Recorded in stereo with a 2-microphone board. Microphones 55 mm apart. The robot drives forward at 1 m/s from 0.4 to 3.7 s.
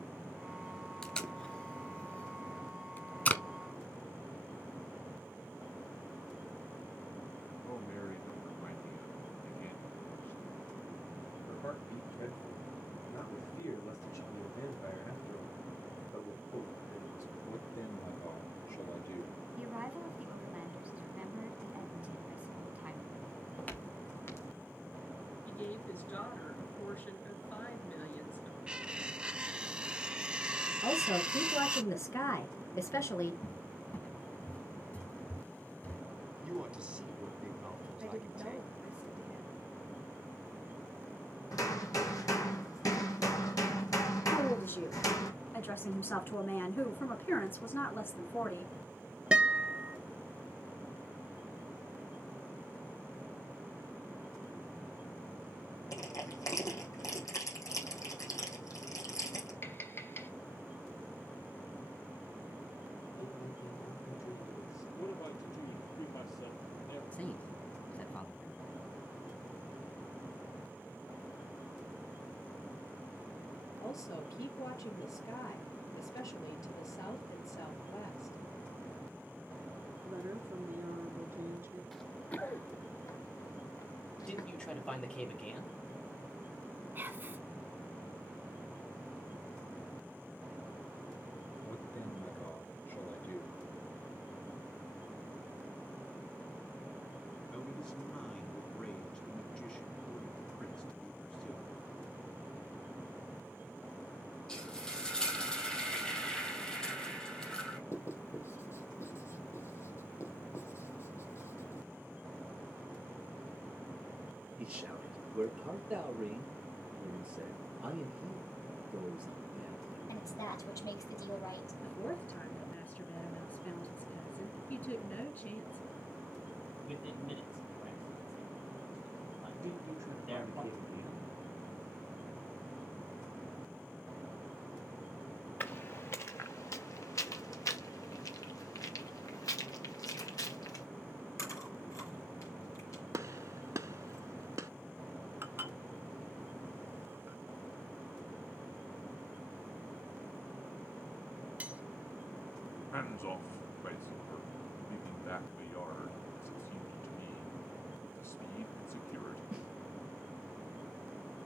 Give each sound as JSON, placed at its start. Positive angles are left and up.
{"t": 1.0, "sound": "tape being pulled", "side_deg": 15, "distance_m": 1.8}
{"t": 7.6, "sound": "a man speaking", "side_deg": 40, "distance_m": 1.3}
{"t": 11.5, "sound": "a man speaking", "side_deg": 60, "distance_m": 3.5}
{"t": 17.5, "sound": "a man speaking", "side_deg": 55, "distance_m": 3.0}
{"t": 19.6, "sound": "a woman speaking", "side_deg": -25, "distance_m": 1.7}
{"t": 23.2, "sound": "footsteps", "side_deg": 20, "distance_m": 3.5}
{"t": 25.4, "sound": "a woman speaking", "side_deg": 30, "distance_m": 2.5}
{"t": 28.7, "sound": "cutlery clinking", "side_deg": -20, "distance_m": 0.6}
{"t": 30.8, "sound": "a woman speaking", "side_deg": 60, "distance_m": 2.0}
{"t": 33.4, "sound": "a cupboard door", "side_deg": 30, "distance_m": 0.6}
{"t": 36.4, "sound": "a man speaking", "side_deg": -20, "distance_m": 1.1}
{"t": 38.0, "sound": "a woman speaking", "side_deg": -25, "distance_m": 3.5}
{"t": 41.5, "sound": "hammering", "side_deg": 85, "distance_m": 2.5}
{"t": 44.3, "sound": "a woman speaking", "side_deg": 40, "distance_m": 2.5}
{"t": 49.3, "sound": "a guitar", "side_deg": -15, "distance_m": 0.8}
{"t": 55.9, "sound": "crushing", "side_deg": 75, "distance_m": 3.5}
{"t": 59.6, "sound": "tapping", "side_deg": 45, "distance_m": 3.0}
{"t": 63.1, "sound": "a man speaking", "side_deg": 75, "distance_m": 4.5}
{"t": 65.0, "sound": "a man speaking", "side_deg": 70, "distance_m": 3.5}
{"t": 67.1, "sound": "a man speaking", "side_deg": 25, "distance_m": 1.2}
{"t": 73.8, "sound": "a woman speaking", "side_deg": 70, "distance_m": 4.0}
{"t": 80.0, "sound": "a woman speaking", "side_deg": -40, "distance_m": 3.0}
{"t": 81.9, "sound": "running footsteps", "side_deg": 5, "distance_m": 0.9}
{"t": 84.3, "sound": "a man speaking", "side_deg": 15, "distance_m": 4.5}
{"t": 87.0, "sound": "whispering", "side_deg": -35, "distance_m": 1.6}
{"t": 91.7, "sound": "a man speaking", "side_deg": 35, "distance_m": 3.0}
{"t": 97.5, "sound": "a man speaking", "side_deg": 15, "distance_m": 1.2}
{"t": 104.5, "sound": "frying", "side_deg": 15, "distance_m": 4.5}
{"t": 107.9, "sound": "writing", "side_deg": 50, "distance_m": 3.0}
{"t": 114.6, "sound": "a man speaking", "side_deg": -20, "distance_m": 3.5}
{"t": 120.1, "sound": "a woman speaking", "side_deg": 70, "distance_m": 5.5}
{"t": 121.8, "sound": "a woman speaking", "side_deg": 30, "distance_m": 2.5}
{"t": 126.9, "sound": "a man speaking", "side_deg": -15, "distance_m": 5.0}
{"t": 129.6, "sound": "a man speaking", "side_deg": -60, "distance_m": 3.0}
{"t": 135.6, "sound": "footsteps", "side_deg": 35, "distance_m": 1.1}
{"t": 141.4, "sound": "chewing", "side_deg": 65, "distance_m": 4.5}
{"t": 143.1, "sound": "a gunshot", "side_deg": -65, "distance_m": 0.6}
{"t": 145.4, "sound": "dishes clattering", "side_deg": -45, "distance_m": 1.3}
{"t": 151.6, "sound": "cutlery clinking", "side_deg": -25, "distance_m": 0.7}
{"t": 152.9, "sound": "a man speaking", "side_deg": 45, "distance_m": 1.8}
{"t": 159.5, "sound": "a snare drum", "side_deg": -20, "distance_m": 3.0}